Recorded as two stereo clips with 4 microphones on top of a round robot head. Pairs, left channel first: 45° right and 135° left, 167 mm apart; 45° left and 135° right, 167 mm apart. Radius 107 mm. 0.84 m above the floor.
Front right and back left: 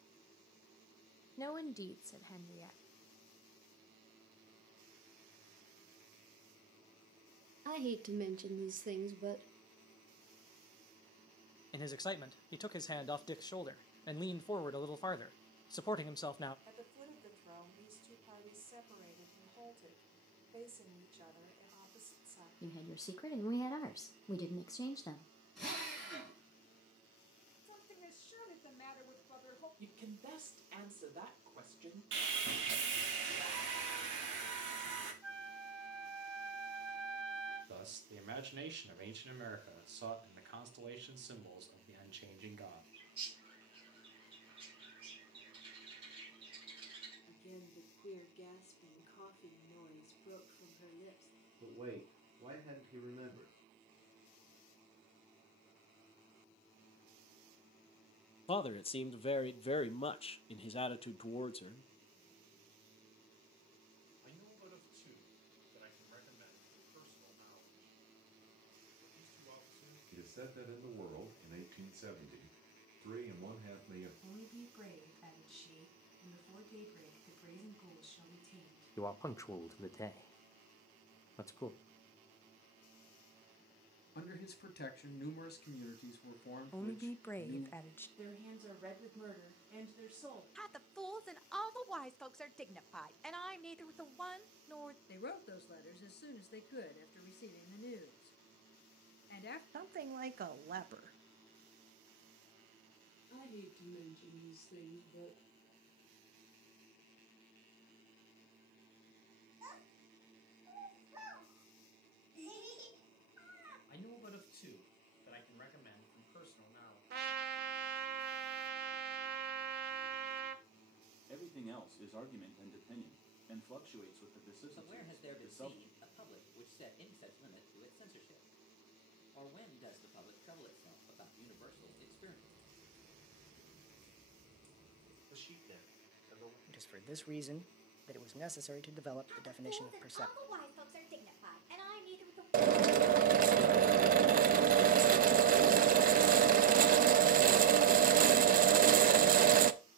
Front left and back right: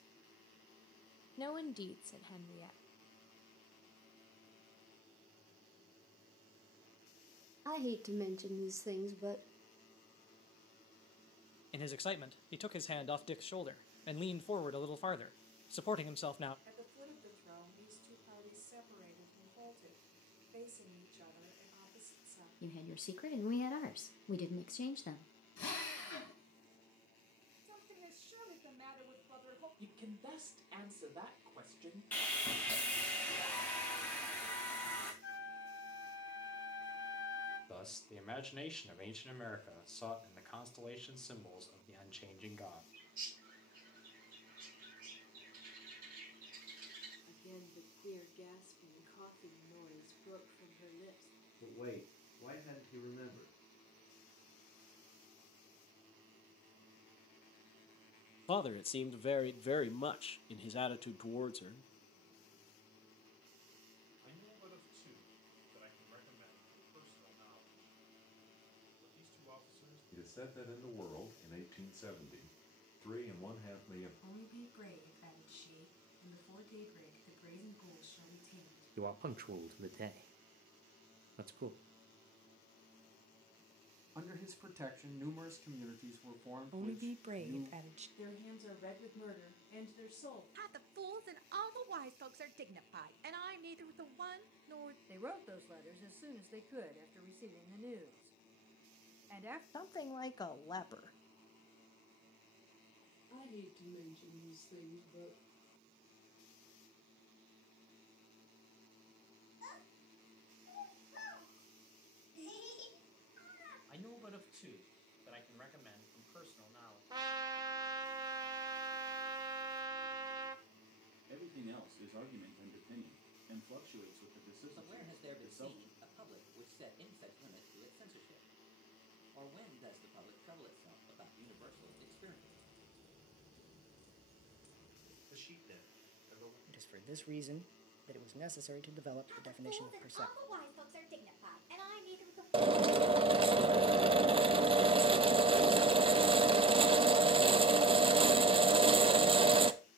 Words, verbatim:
"No, indeed," said Henriette. "I hate to mention these things, but..." In his excitement, he took his hand off Dick's shoulder and leaned forward a little farther, supporting himself now. At the foot of the throne, these two parties separated and halted, facing each other in opposite sides. You had your secret and we had ours. We didn't exchange them. Something is surely the matter with Brother Hope. You can best answer that question. Thus, the imagination of ancient America sought in the constellation symbols of the unchanging God. Again, the queer gasping, coughing noise broke from her lips. But wait, why hadn't he remembered? Father, it seemed, varied very much in his attitude towards her. I know but of two that I can recommend for personal knowledge. But these two officers... It is said that in the world, in eighteen seventy, three and one half million... Only be brave, added she, and before daybreak the brazen bulls shall be tamed. You are punctual to the day. That's cool. Under his protection, numerous communities were formed. Only be brave, added she. Their hands are red with murder, and their souls. How the fools and all the wise folks are dignified, and I'm neither the one nor... They wrote those letters as soon as they could after receiving the news. And after... Something like a leper. I hate to mention these things, but... I know but of two that I can recommend from personal knowledge. Everything else is argument and opinion, and fluctuates with the vicissitudes. But where has there been seen a public which set any such limit to its censorship? Or when does the public trouble itself about universal experience? The sheep then. It is for this reason that it was necessary to develop the definition of perception. All the wise folks are dignified, and I'm neither with the...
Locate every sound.
1.4 s a woman speaking: 5° left, 0.6 m
7.7 s a woman speaking: 155° left, 1.1 m
11.7 s a man speaking: 10° left, 0.5 m
16.6 s a woman speaking: 170° right, 2.5 m
22.6 s a woman speaking: 20° left, 0.7 m
25.6 s a drill: 40° left, 6.5 m
27.6 s a woman speaking: 90° right, 1.3 m
29.8 s a woman speaking: 165° left, 3 m
32.1 s sawing: 125° left, 3 m
35.2 s a flute: 45° left, 1.9 m
37.7 s a man speaking: 135° left, 1.9 m
42.9 s a bird: 170° right, 4 m
47.3 s a woman speaking: 5° left, 2.5 m
51.6 s a man speaking: 75° left, 2.5 m
58.5 s a man speaking: straight ahead, 0.6 m
64.2 s a man speaking: 170° left, 4 m
70.1 s a man speaking: 115° left, 1.9 m
74.2 s a woman speaking: 40° left, 6.5 m
79.0 s a man speaking: 115° right, 0.7 m
84.2 s a man speaking: 60° right, 1.4 m
86.7 s a woman speaking: 120° right, 0.8 m
88.2 s a woman speaking: 50° left, 2 m
90.5 s a woman speaking: 135° right, 0.6 m
95.1 s a woman speaking: 55° right, 0.9 m
99.7 s a woman speaking: 110° left, 0.7 m
103.3 s a woman speaking: 10° right, 3.5 m
109.6 s a child speaking: 60° left, 4.5 m
113.9 s a man speaking: 35° right, 1.7 m
117.1 s a trumpet: 160° left, 1.0 m
121.3 s a man speaking: 135° right, 1.4 m
124.8 s a man speaking: 90° right, 1.3 m
131.3 s a crack: 95° left, 3 m
135.3 s a man speaking: 170° right, 2.5 m
136.7 s a man speaking: 140° right, 0.5 m
139.3 s a woman speaking: straight behind, 2.5 m
142.5 s a drill: 170° left, 0.5 m